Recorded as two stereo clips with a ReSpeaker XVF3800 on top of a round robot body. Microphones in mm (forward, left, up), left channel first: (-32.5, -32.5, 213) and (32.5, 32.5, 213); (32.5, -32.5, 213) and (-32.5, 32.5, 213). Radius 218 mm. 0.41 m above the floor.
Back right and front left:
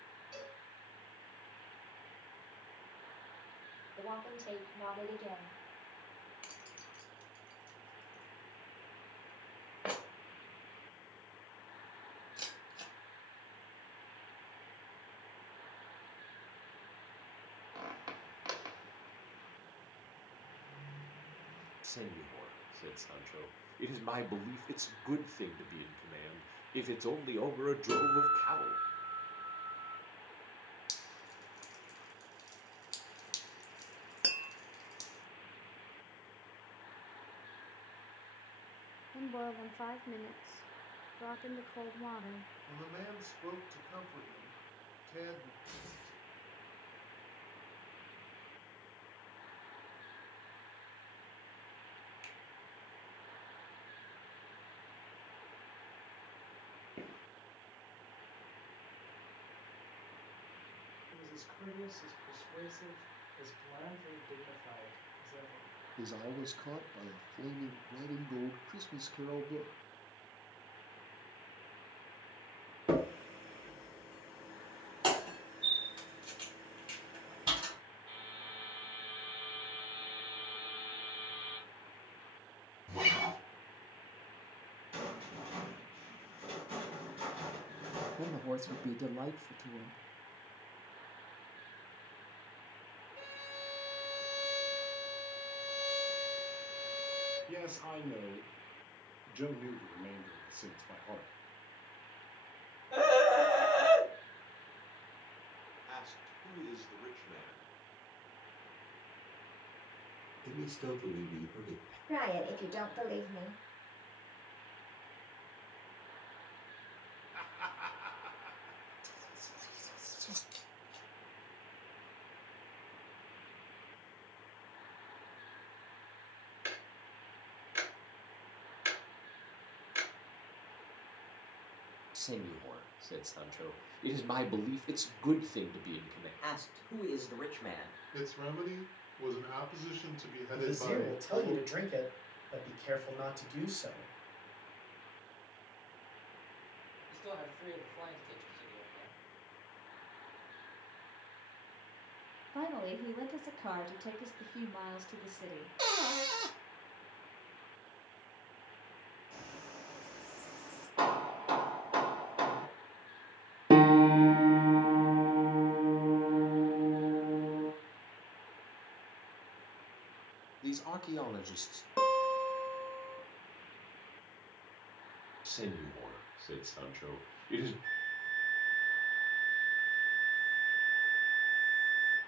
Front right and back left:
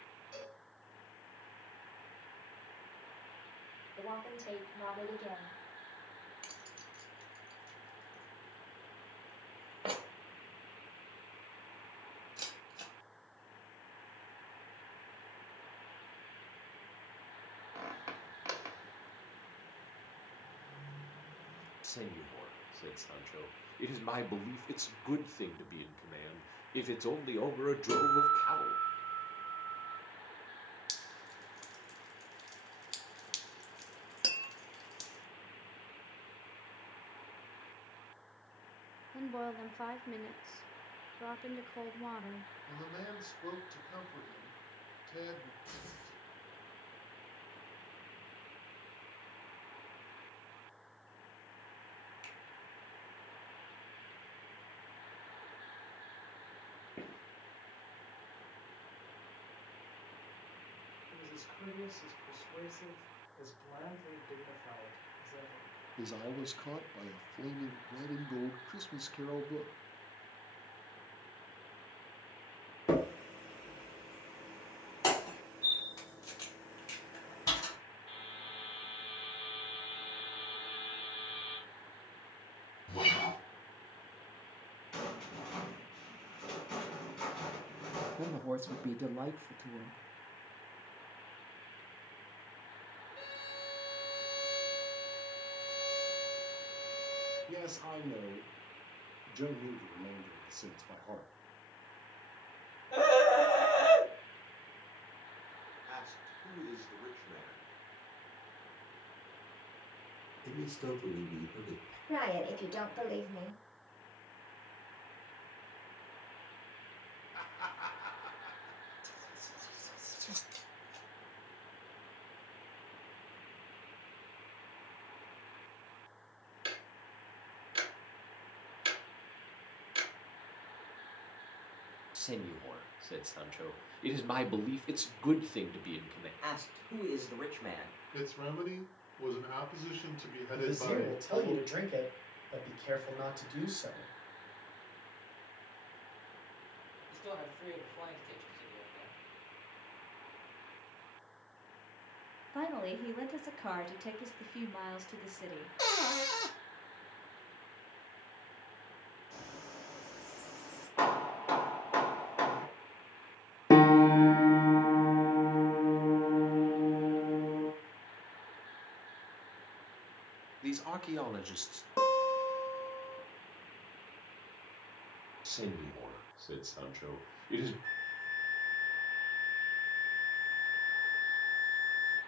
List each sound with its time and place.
0.3 s a cowbell: straight ahead, 3.5 m
4.0 s a woman speaking: 15° left, 3 m
6.4 s keys jangling: 120° left, 1.1 m
12.4 s a camera shutter: 90° left, 0.8 m
17.8 s a squeak: 85° left, 1.0 m
21.8 s a man speaking: straight ahead, 0.9 m
27.9 s a guitar: 15° left, 2.5 m
30.9 s dripping: 135° right, 1.2 m
34.2 s tapping: 115° left, 0.7 m
39.1 s a woman speaking: 115° right, 0.7 m
42.7 s a man speaking: 15° right, 1.2 m
45.6 s tearing paper: 25° left, 2.5 m
52.2 s a finger snap: 100° left, 1.8 m
57.0 s footsteps: 30° left, 0.6 m
61.1 s a woman speaking: 10° left, 2.5 m
66.0 s a man speaking: 50° left, 0.9 m
72.9 s a crack: 10° left, 1.7 m
78.1 s a buzzer: 5° right, 2 m
82.9 s a guitar: 20° right, 1.4 m
84.9 s a rattle: 35° left, 2.5 m
88.2 s a woman speaking: 80° left, 0.8 m
93.2 s a violin: 20° right, 0.7 m
97.5 s a man speaking: 115° left, 1.2 m
102.9 s a scream: straight ahead, 3 m
105.9 s a man speaking: 130° left, 1.4 m
110.4 s a man speaking: 15° left, 2.5 m
112.1 s a woman speaking: 20° right, 3 m
117.3 s laughter: 20° right, 1.0 m
119.0 s whispering: 90° left, 0.9 m
120.5 s a camera shutter: 165° right, 0.7 m
126.7 s ticking: 110° left, 0.7 m
132.2 s a man speaking: 60° left, 1.0 m
136.4 s a man speaking: 175° left, 1.4 m
138.1 s a man speaking: 15° left, 1.9 m
140.5 s a man speaking: 100° left, 1.7 m
147.1 s a man speaking: straight ahead, 3 m
152.5 s a woman speaking: 50° left, 1.5 m
155.8 s a cupboard door: 5° left, 0.5 m
159.3 s a bird: 10° left, 2.5 m
161.0 s hammering: 20° left, 1.4 m
163.7 s a piano: 10° left, 0.6 m
170.6 s a man speaking: 145° right, 0.9 m
172.0 s a guitar: 70° right, 1.0 m
175.4 s a man speaking: 110° left, 1.3 m
177.8 s a flute: 15° left, 1.2 m